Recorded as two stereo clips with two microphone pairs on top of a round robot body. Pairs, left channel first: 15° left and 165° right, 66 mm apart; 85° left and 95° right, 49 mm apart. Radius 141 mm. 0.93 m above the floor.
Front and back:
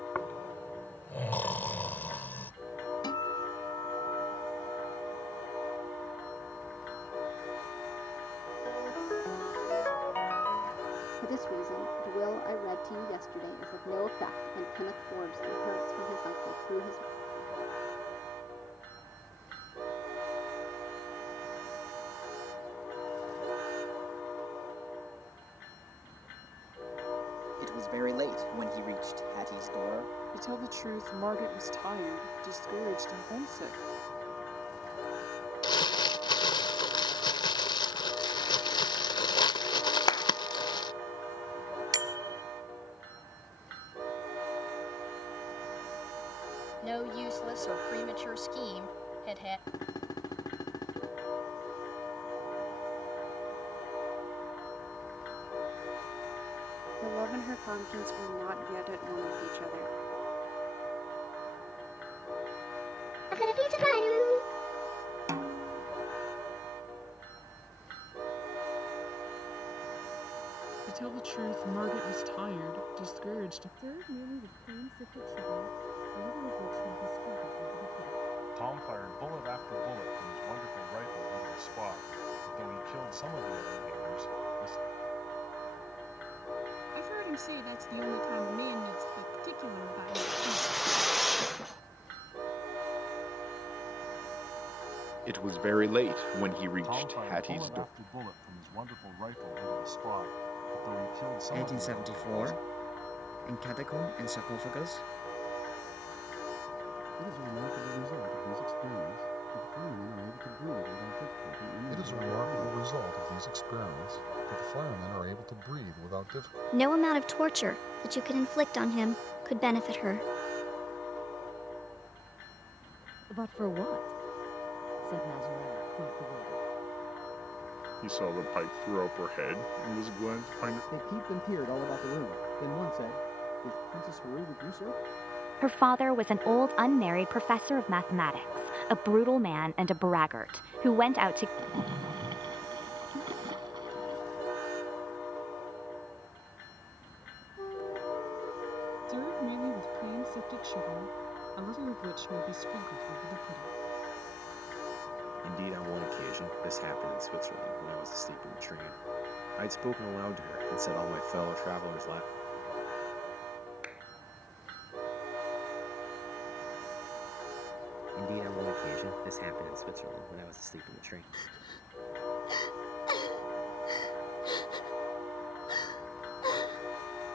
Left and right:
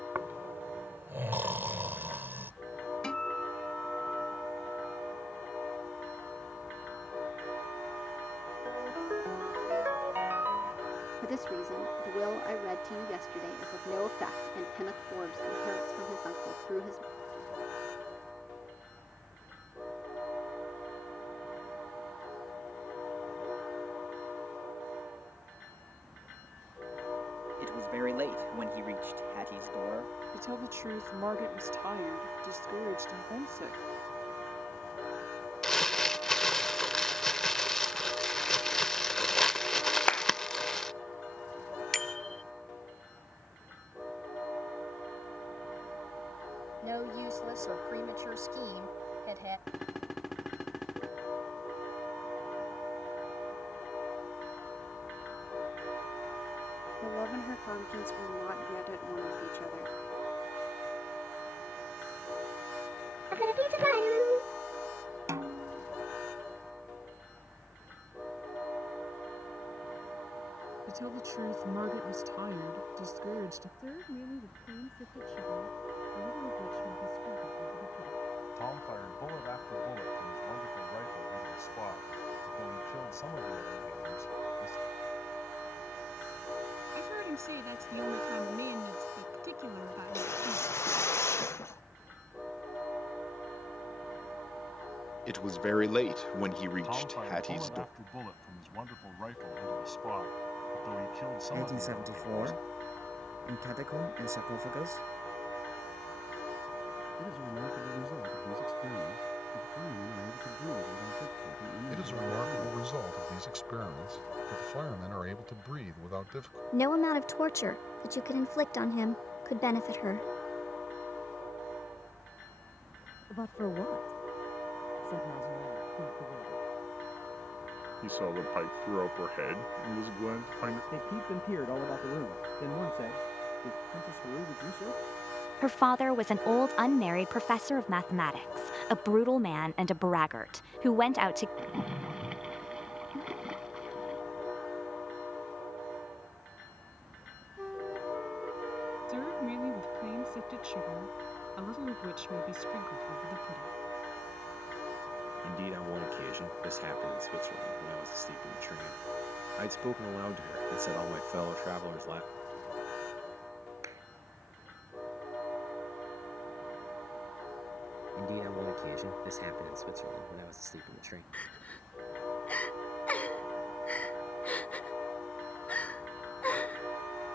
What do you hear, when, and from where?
0.1 s snoring: 45° right
3.0 s a guitar: 10° left
8.7 s a ringtone: 45° right
11.2 s a woman speaking: 5° right
27.6 s a man speaking: 135° right
30.3 s a woman speaking: 120° right
35.6 s crumpling: 10° left
40.1 s a clap: 20° left
41.9 s a bicycle bell: 170° left
46.8 s a woman speaking: 70° right
49.7 s a gunshot: 10° right
57.0 s a woman speaking: 135° left
63.3 s singing: 65° right
65.3 s a snare drum: 120° right
70.9 s a woman speaking: 85° right
73.8 s a woman speaking: 165° left
78.6 s a man speaking: 120° left
87.0 s a woman speaking: 120° right
90.1 s a whoosh: 115° left
95.3 s a man speaking: 170° left
96.8 s a man speaking: 175° left
101.5 s a man speaking: 70° right
107.2 s a man speaking: 175° right
111.9 s a man speaking: 175° right
116.7 s a woman speaking: 110° left
123.3 s a woman speaking: 120° left
128.0 s a man speaking: 95° right
130.9 s a man speaking: 40° left
135.6 s a woman speaking: 155° right
141.6 s a splash: 170° right
147.6 s a flute: 15° right
149.1 s a woman speaking: 165° right
155.4 s a man speaking: 120° right
163.8 s a clap: 90° right
168.2 s a man speaking: 110° right
171.3 s crying: 25° left